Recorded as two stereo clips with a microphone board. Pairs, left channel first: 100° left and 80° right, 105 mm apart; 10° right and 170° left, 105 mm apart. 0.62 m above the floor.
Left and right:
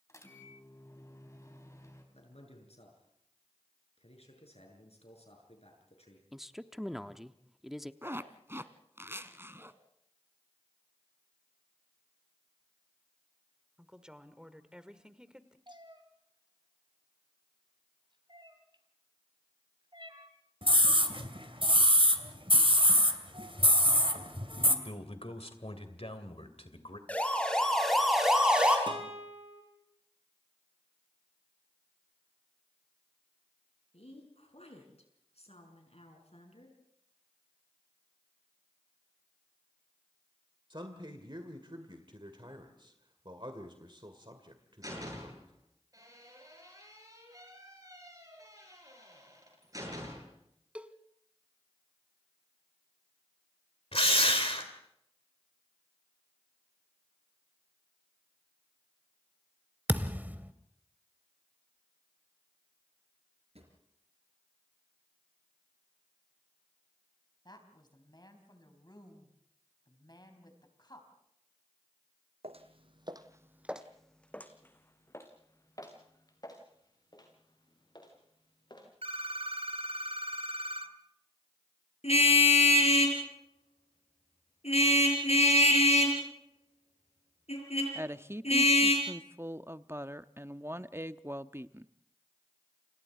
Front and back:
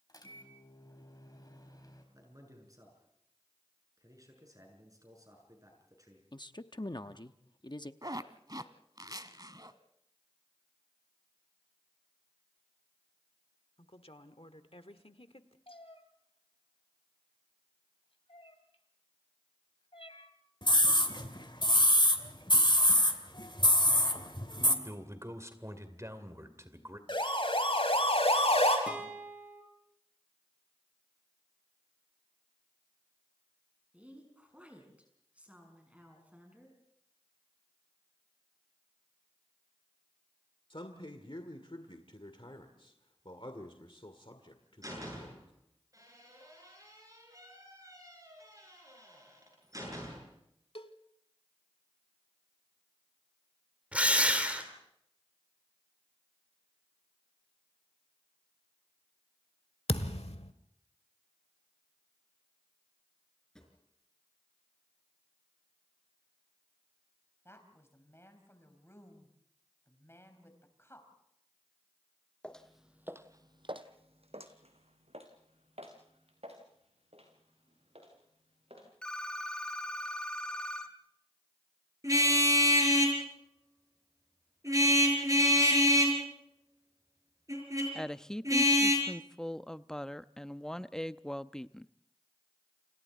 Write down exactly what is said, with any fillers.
Let him undo himself. Penny shook his head and then stole softly back to the tree. In strict terminology, it is a... Uncle John ordered everything he could think. Still, the ghost pointed downward to the great... Be quiet, Solomon Owl Thunder. Some paid yearly tribute to their tyrants, while others were still subject to their government. That was the man from the room, the man with the cup. Add a heaping teaspoonful of butter and one egg well beaten.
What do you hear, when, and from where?
0.1 s a microwave: 40° left, 4 m
2.1 s a man speaking: 110° left, 6.5 m
6.3 s a man speaking: 5° left, 0.8 m
8.0 s a zipper: 145° right, 1.0 m
13.8 s a woman speaking: straight ahead, 1.5 m
15.7 s a cat meowing: 40° right, 2 m
20.6 s a scream: 50° right, 2.5 m
24.9 s a man speaking: 110° left, 2.5 m
27.1 s a siren: 25° left, 4 m; by 28.8 s straight ahead, 4.5 m
28.9 s a guitar: 115° right, 5.5 m
33.9 s a woman speaking: 90° left, 6.5 m
40.7 s a man speaking: 45° right, 2 m
44.8 s a door slam: 135° right, 8 m
50.8 s a cowbell: straight ahead, 0.9 m
53.9 s a drill: 95° left, 2.5 m
59.9 s a thud: 5° right, 1.0 m
63.5 s a drawer: 95° right, 4 m
67.5 s a woman speaking: 55° left, 3.5 m
72.4 s footsteps: 90° right, 1.9 m; by 78.9 s 145° left, 8.5 m
79.0 s a phone ringing: 95° right, 1.8 m
82.0 s a car horn: 110° left, 5.5 m
88.0 s a woman speaking: 90° right, 0.5 m